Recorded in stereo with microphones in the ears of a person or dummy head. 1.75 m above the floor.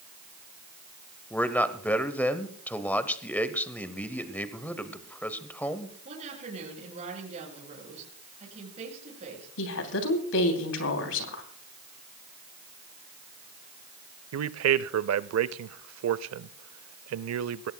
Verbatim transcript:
Were it not better, then, to lodge the eggs in the immediate neighborhood of the present home? One afternoon, in riding down the road, I came face to face. He had little bathing drawers on. He repaid her by breaking her fortune and nearly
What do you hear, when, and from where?
1.3 s a man speaking: 15° left (ahead or behind), 0.9 m
6.0 s a woman speaking: 40° right (ahead or behind), 5.5 m
9.6 s a woman speaking: 80° left, 3 m
14.3 s a man speaking: 75° right (ahead or behind), 0.5 m